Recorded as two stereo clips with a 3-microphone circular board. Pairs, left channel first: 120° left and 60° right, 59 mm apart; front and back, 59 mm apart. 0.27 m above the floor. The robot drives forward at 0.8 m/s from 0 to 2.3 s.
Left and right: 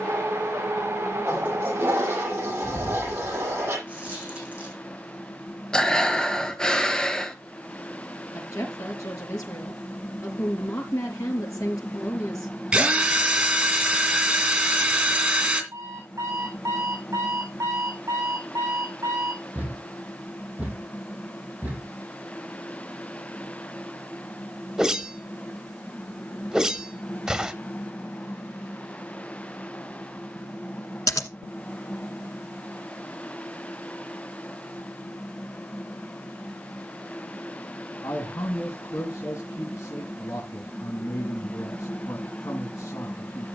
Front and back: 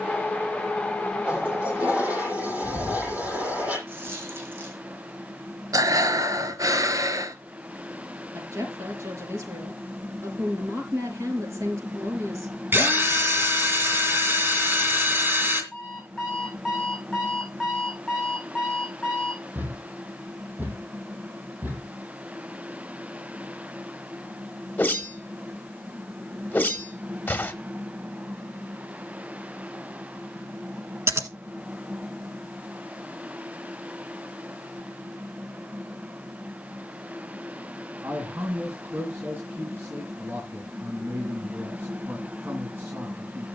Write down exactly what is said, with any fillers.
Jaffa, Judge of Israel, of whom mock mad Hamlet sang to Polonius. I hung as close as keepsake locket on maiden breast, but from its side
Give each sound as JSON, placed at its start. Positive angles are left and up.
{"t": 1.2, "sound": "a toilet flushing", "azimuth_deg": -105, "distance_m": 10.0}
{"t": 3.9, "sound": "a dropped coin", "azimuth_deg": -125, "distance_m": 5.0}
{"t": 5.7, "sound": "breathing", "azimuth_deg": -160, "distance_m": 0.8}
{"t": 8.3, "sound": "a woman speaking", "azimuth_deg": 145, "distance_m": 6.0}
{"t": 12.7, "sound": "a drill", "azimuth_deg": -130, "distance_m": 2.5}
{"t": 15.7, "sound": "an alarm clock", "azimuth_deg": -85, "distance_m": 7.5}
{"t": 19.6, "sound": "a thud", "azimuth_deg": -120, "distance_m": 2.5}
{"t": 24.8, "sound": "a whoosh", "azimuth_deg": 10, "distance_m": 1.2}
{"t": 31.1, "sound": "scissors", "azimuth_deg": 135, "distance_m": 1.4}
{"t": 38.0, "sound": "a man speaking", "azimuth_deg": 135, "distance_m": 2.5}